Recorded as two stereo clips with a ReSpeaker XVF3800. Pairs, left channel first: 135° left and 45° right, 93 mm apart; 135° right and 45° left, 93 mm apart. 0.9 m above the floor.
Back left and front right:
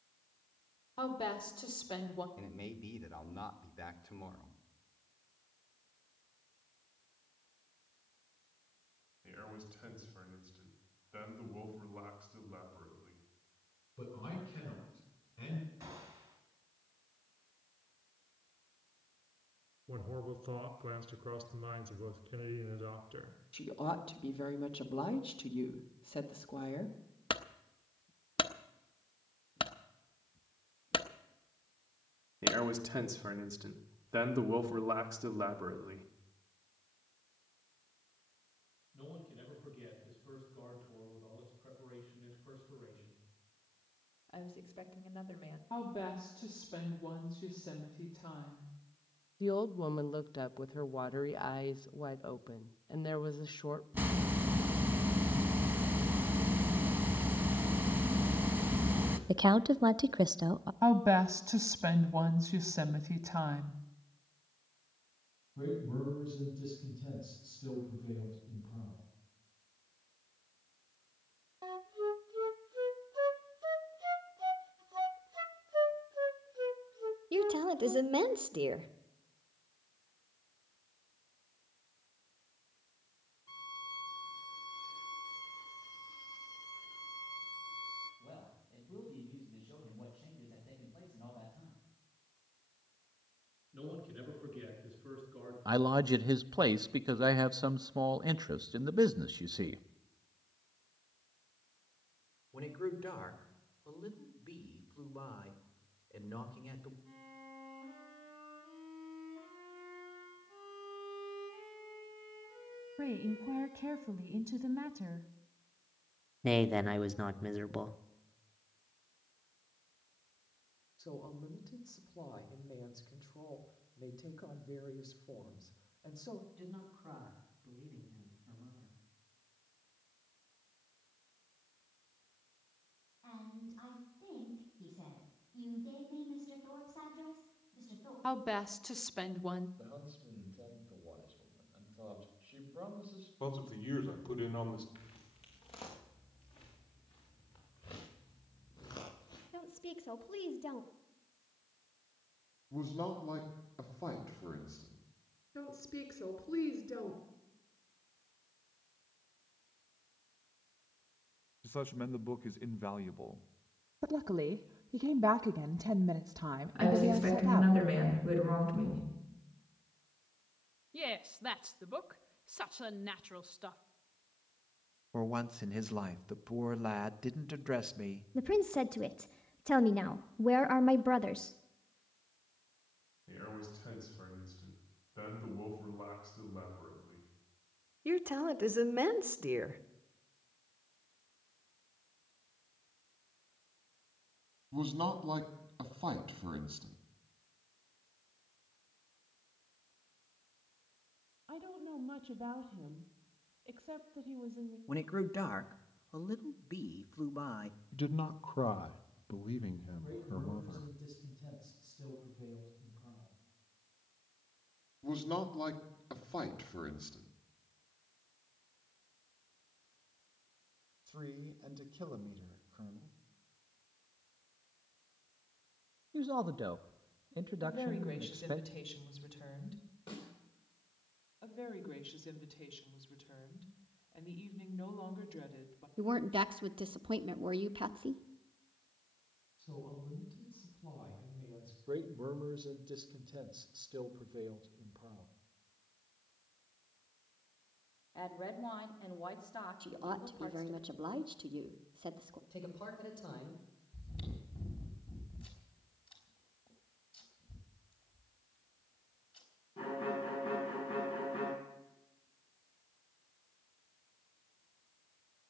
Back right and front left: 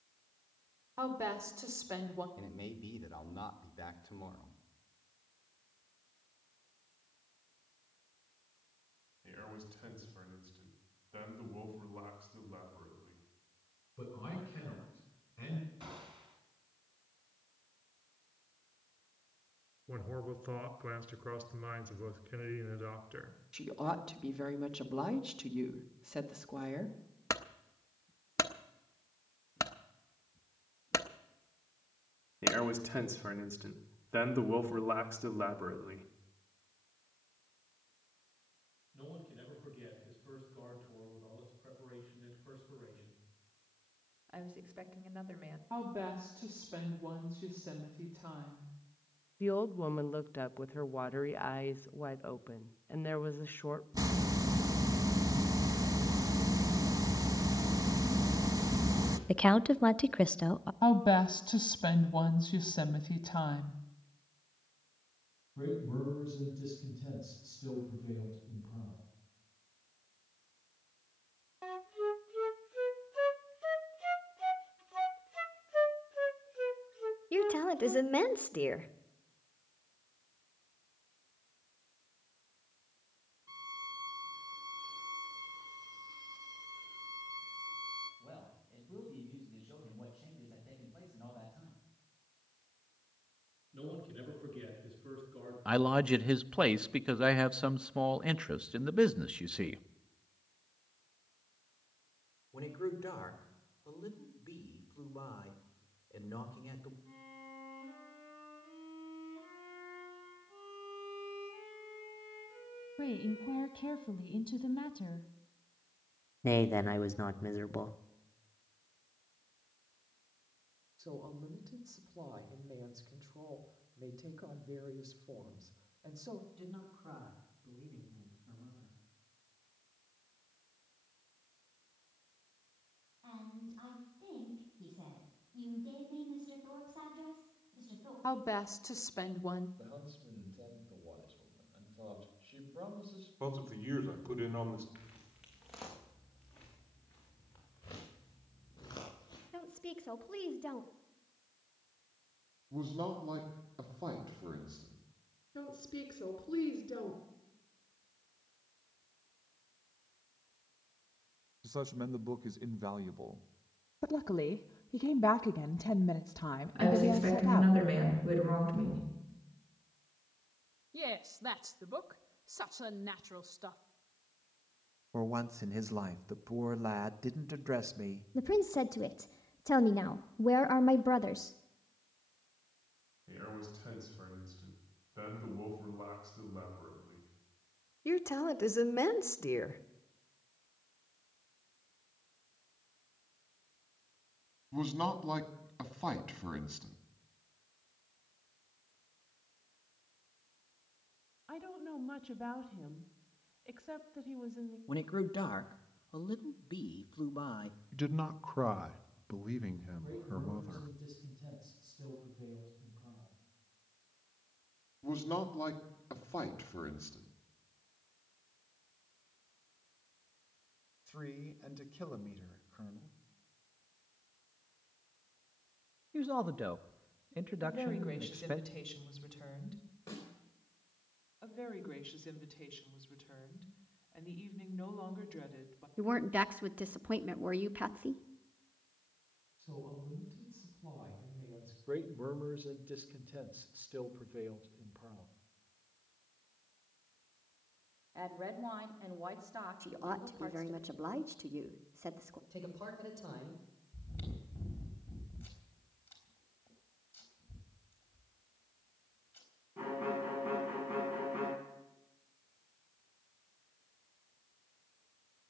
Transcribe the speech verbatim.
How best to spend one. And it may be that I'll not be back tomorrow. The air was tense for an instant. Then the wolf relaxed elaborately. But I cannot. And one horrible thought glanced across the minds of both Kennedy and the doctor. She ought to be very much obliged to you, said the squire. The air was tense for an instant. Then the wolf relaxed elaborately. No one can ever forget his first guard tour with all its preparation and perspiration. I was expecting another man. How best to spend one's Yosemite time. The old woman looked up with her watery eyes wide open, and there was a short The Count of Monte Cristo. How best to spend one's Yosemite time. Great murmurs and discontents still prevailed in Pearl. Your talent is immense, dear. Well, it will be amusing to show him what changes have taken place in all that time. No one can ever forget his first guard. I lodge at his place because I have some small interest in the business, you see. When it grew dark, a little bee flew by, and knocking at the Pray inquire carefully into the matter. Nay, then I was not miserable. So a limited supply in man's control may take on various forms, and so did not cry, believing him her mother. And I think, he said, you gave me Mister Thorpe's address? Mister Thorpe. How best to spend one. The huntsman thanked the wise woman and thought, she promises. Because of the years I put in on this. Don't speak so, please don't. It was not like a fight, for instance. Don't speak so, please don't. To such men the book is invaluable. But luckily, he came back again in ten minutes' time, and began to set out. Another man who had wronged me. Yes, that's the book. Such unnatural stuff. For once in his life, the poor lad didn't address me. The prince said to it, "Tell me now, where are my brothers?" The air was tense for an instant. Then the wolf relaxed elaborately. Your talent is immense, dear. It was not like a fight, for instance. I don't know much about him, except that he was in the... When it grew dark, a little bee flew by. She did not cry, believing him her mother. And discontents still prevailed in Pearl. It was not like a fight, for instance. Three and a kilometer, Colonel. Here's all the dough. Introduction. A very gracious invitation was returned. A very gracious invitation was returned, and the evening no longer dreaded. But you weren't vexed with disappointment, were you, Patsy? So a limited supply in man's... Great murmurs and discontents still prevailed in Pearl. Add red wine and white stock. She ought to be very much obliged to you, said the squire. Take a part at a time.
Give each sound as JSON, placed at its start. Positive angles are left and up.
{"t": 1.0, "sound": "a woman speaking", "azimuth_deg": 105, "distance_m": 3.0}
{"t": 2.4, "sound": "a man speaking", "azimuth_deg": 180, "distance_m": 1.6}
{"t": 9.2, "sound": "a man speaking", "azimuth_deg": 35, "distance_m": 5.0}
{"t": 14.0, "sound": "a man speaking", "azimuth_deg": 160, "distance_m": 9.5}
{"t": 15.8, "sound": "a gunshot", "azimuth_deg": 15, "distance_m": 3.5}
{"t": 19.9, "sound": "a man speaking", "azimuth_deg": -25, "distance_m": 2.5}
{"t": 23.5, "sound": "a woman speaking", "azimuth_deg": 130, "distance_m": 1.8}
{"t": 27.3, "sound": "a clunk", "azimuth_deg": 165, "distance_m": 0.7}
{"t": 32.4, "sound": "a man speaking", "azimuth_deg": -5, "distance_m": 1.3}
{"t": 38.9, "sound": "a man speaking", "azimuth_deg": 125, "distance_m": 7.5}
{"t": 44.3, "sound": "a woman speaking", "azimuth_deg": 120, "distance_m": 1.9}
{"t": 45.7, "sound": "a woman speaking", "azimuth_deg": 105, "distance_m": 2.5}
{"t": 49.4, "sound": "a woman speaking", "azimuth_deg": 160, "distance_m": 0.5}
{"t": 53.9, "sound": "a hiss", "azimuth_deg": 15, "distance_m": 1.0}
{"t": 59.3, "sound": "a woman speaking", "azimuth_deg": -60, "distance_m": 0.5}
{"t": 60.8, "sound": "a woman speaking", "azimuth_deg": -105, "distance_m": 0.9}
{"t": 65.6, "sound": "a man speaking", "azimuth_deg": 170, "distance_m": 6.0}
{"t": 71.6, "sound": "a flute", "azimuth_deg": -35, "distance_m": 0.6}
{"t": 77.3, "sound": "a woman speaking", "azimuth_deg": -60, "distance_m": 0.7}
{"t": 83.5, "sound": "a violin", "azimuth_deg": 95, "distance_m": 2.0}
{"t": 88.2, "sound": "a man speaking", "azimuth_deg": 130, "distance_m": 4.5}
{"t": 93.7, "sound": "a man speaking", "azimuth_deg": 30, "distance_m": 9.0}
{"t": 95.7, "sound": "a man speaking", "azimuth_deg": -30, "distance_m": 0.5}
{"t": 102.5, "sound": "a man speaking", "azimuth_deg": 165, "distance_m": 3.0}
{"t": 107.0, "sound": "a violin", "azimuth_deg": 50, "distance_m": 10.0}
{"t": 113.0, "sound": "a woman speaking", "azimuth_deg": -110, "distance_m": 0.8}
{"t": 116.4, "sound": "a man speaking", "azimuth_deg": -125, "distance_m": 0.8}
{"t": 121.0, "sound": "a woman speaking", "azimuth_deg": 95, "distance_m": 2.0}
{"t": 126.5, "sound": "a man speaking", "azimuth_deg": 30, "distance_m": 6.5}
{"t": 133.2, "sound": "a woman speaking", "azimuth_deg": 90, "distance_m": 5.5}
{"t": 138.2, "sound": "a woman speaking", "azimuth_deg": -140, "distance_m": 0.8}
{"t": 139.8, "sound": "a man speaking", "azimuth_deg": 30, "distance_m": 4.5}
{"t": 143.4, "sound": "a man speaking", "azimuth_deg": 110, "distance_m": 3.0}
{"t": 144.9, "sound": "footsteps", "azimuth_deg": 120, "distance_m": 5.0}
{"t": 149.5, "sound": "a woman speaking", "azimuth_deg": 145, "distance_m": 1.4}
{"t": 152.7, "sound": "a man speaking", "azimuth_deg": 80, "distance_m": 2.0}
{"t": 155.6, "sound": "a woman speaking", "azimuth_deg": -175, "distance_m": 4.0}
{"t": 161.6, "sound": "a man speaking", "azimuth_deg": 75, "distance_m": 0.6}
{"t": 164.0, "sound": "a woman speaking", "azimuth_deg": -85, "distance_m": 0.6}
{"t": 166.8, "sound": "a woman speaking", "azimuth_deg": 35, "distance_m": 9.5}
{"t": 170.9, "sound": "a woman speaking", "azimuth_deg": 30, "distance_m": 0.6}
{"t": 175.1, "sound": "a man speaking", "azimuth_deg": 35, "distance_m": 0.7}
{"t": 178.3, "sound": "a woman speaking", "azimuth_deg": -150, "distance_m": 0.5}
{"t": 183.3, "sound": "a man speaking", "azimuth_deg": 95, "distance_m": 4.5}
{"t": 188.1, "sound": "a woman speaking", "azimuth_deg": -95, "distance_m": 0.8}
{"t": 194.7, "sound": "a man speaking", "azimuth_deg": -30, "distance_m": 1.6}
{"t": 201.5, "sound": "a woman speaking", "azimuth_deg": -40, "distance_m": 1.3}
{"t": 204.9, "sound": "a man speaking", "azimuth_deg": -170, "distance_m": 0.7}
{"t": 207.9, "sound": "a man speaking", "azimuth_deg": 130, "distance_m": 0.8}
{"t": 210.0, "sound": "a man speaking", "azimuth_deg": 95, "distance_m": 7.0}
{"t": 215.0, "sound": "a man speaking", "azimuth_deg": 165, "distance_m": 2.0}
{"t": 221.1, "sound": "a man speaking", "azimuth_deg": -35, "distance_m": 1.4}
{"t": 226.1, "sound": "a man speaking", "azimuth_deg": -25, "distance_m": 0.5}
{"t": 227.6, "sound": "a woman speaking", "azimuth_deg": 140, "distance_m": 3.5}
{"t": 230.1, "sound": "a snare drum", "azimuth_deg": 165, "distance_m": 4.5}
{"t": 231.4, "sound": "a woman speaking", "azimuth_deg": 145, "distance_m": 2.5}
{"t": 236.0, "sound": "a woman speaking", "azimuth_deg": -25, "distance_m": 0.8}
{"t": 239.6, "sound": "a woman speaking", "azimuth_deg": 110, "distance_m": 8.0}
{"t": 241.9, "sound": "a man speaking", "azimuth_deg": -25, "distance_m": 1.3}
{"t": 248.2, "sound": "a woman speaking", "azimuth_deg": 95, "distance_m": 1.9}
{"t": 249.8, "sound": "a woman speaking", "azimuth_deg": -15, "distance_m": 1.1}
{"t": 252.5, "sound": "a man speaking", "azimuth_deg": 100, "distance_m": 4.5}
{"t": 253.9, "sound": "chewing", "azimuth_deg": 155, "distance_m": 3.5}
{"t": 259.8, "sound": "a violin", "azimuth_deg": 115, "distance_m": 5.5}